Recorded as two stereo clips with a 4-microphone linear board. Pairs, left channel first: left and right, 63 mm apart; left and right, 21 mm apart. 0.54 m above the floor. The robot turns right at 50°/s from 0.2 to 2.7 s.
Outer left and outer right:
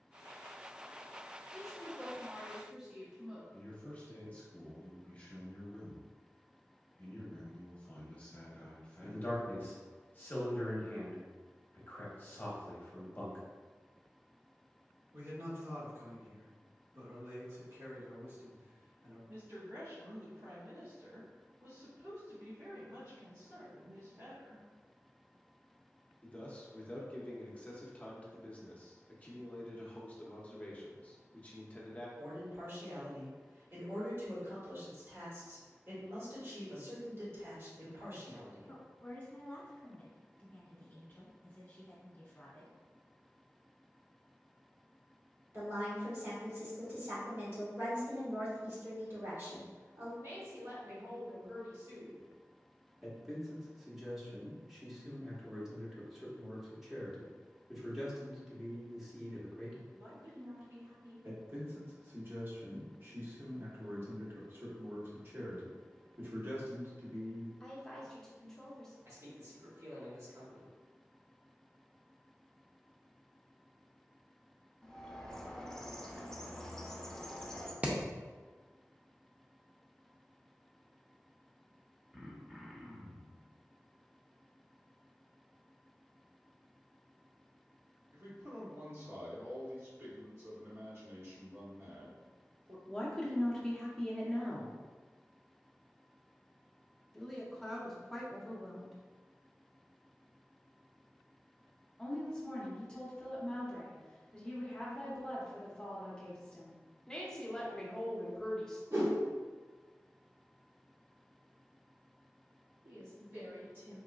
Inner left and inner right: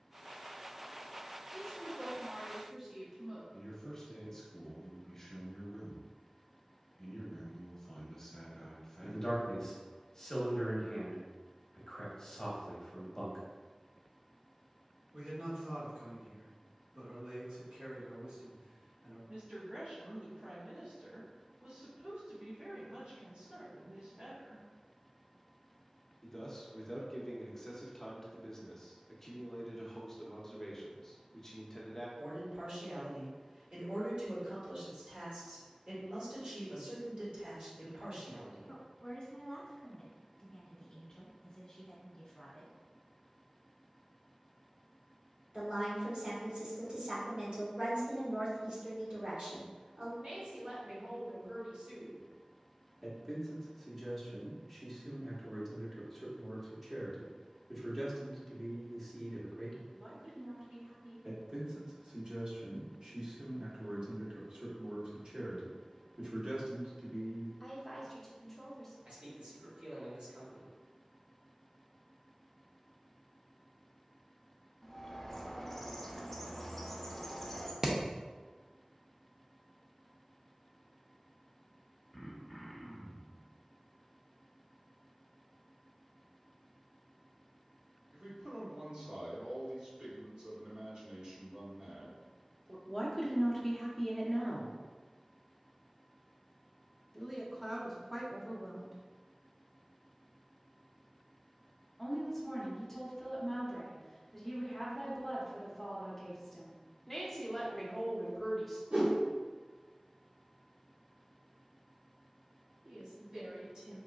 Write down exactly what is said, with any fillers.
This was what Mars received On most. your first day at school, you'll be shown your room. In your room, you will find a sad eyed In the family. darkness, cylinder in hand, I crept softly from the bunk. We had not thought of coming here, but our legs had carried our wisdom, and our Mister Gresham, the Prime Minister, was supposed to be very much concerned in this matter. He thus, without giving excessive time to the business, accumulated a host of observations, which he intended after. Born in partiality, in order to accomplish its tasks, it must achieve a certain detached impartiality. But where does my laugh come in? Demanded the angel, as if she had been defrauded. The line from San Francisco to Sacramento runs in a northeasterly direction. Nancy left me home in Gertie Sue. At Vincent's suggestion, she soon afterwards undertook certain works of charity, which were destined to be the seed of a great. Life could not be happy. At Vincent's suggestion, she soon afterwards undertook certain works of charity, which were destined to be. I advised her to control herself. I speak the secret feeling in this company. If we put on one side all these figments of an imagination run mad. Why could he not be happy in it now? Julia Cloud was quite overwhelmed. Only this morning he told Philip Mowbray that he would have thy blood for the fall thou gavest him. Nancy left me home in Gertie Sue. He is very timid.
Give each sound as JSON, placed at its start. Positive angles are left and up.
{"t": 1.5, "sound": "a woman speaking", "side_deg": 5, "distance_m": 0.6}
{"t": 3.5, "sound": "a man speaking", "side_deg": 20, "distance_m": 1.2}
{"t": 9.0, "sound": "a man speaking", "side_deg": 30, "distance_m": 0.9}
{"t": 15.1, "sound": "a man speaking", "side_deg": -50, "distance_m": 1.6}
{"t": 19.3, "sound": "a woman speaking", "side_deg": -70, "distance_m": 1.7}
{"t": 26.2, "sound": "a man speaking", "side_deg": 20, "distance_m": 0.7}
{"t": 32.2, "sound": "a man speaking", "side_deg": -45, "distance_m": 1.8}
{"t": 38.7, "sound": "a woman speaking", "side_deg": 25, "distance_m": 1.4}
{"t": 45.5, "sound": "a woman speaking", "side_deg": -45, "distance_m": 1.7}
{"t": 50.2, "sound": "a woman speaking", "side_deg": -60, "distance_m": 1.7}
{"t": 53.0, "sound": "a man speaking", "side_deg": -5, "distance_m": 0.9}
{"t": 59.9, "sound": "a woman speaking", "side_deg": -50, "distance_m": 1.5}
{"t": 61.2, "sound": "a man speaking", "side_deg": -40, "distance_m": 1.1}
{"t": 67.6, "sound": "a woman speaking", "side_deg": 5, "distance_m": 1.0}
{"t": 69.0, "sound": "a man speaking", "side_deg": -60, "distance_m": 1.8}
{"t": 74.8, "sound": "a bird", "side_deg": 10, "distance_m": 0.5}
{"t": 77.8, "sound": "hammering", "side_deg": -25, "distance_m": 0.5}
{"t": 82.1, "sound": "throat clearing", "side_deg": -5, "distance_m": 0.5}
{"t": 88.1, "sound": "a man speaking", "side_deg": -50, "distance_m": 1.1}
{"t": 92.9, "sound": "a woman speaking", "side_deg": 5, "distance_m": 0.8}
{"t": 97.1, "sound": "a woman speaking", "side_deg": 0, "distance_m": 0.7}
{"t": 102.0, "sound": "a woman speaking", "side_deg": 15, "distance_m": 0.9}
{"t": 107.1, "sound": "a woman speaking", "side_deg": 10, "distance_m": 0.7}
{"t": 108.9, "sound": "a whoosh", "side_deg": -60, "distance_m": 1.4}
{"t": 112.8, "sound": "a woman speaking", "side_deg": -45, "distance_m": 1.8}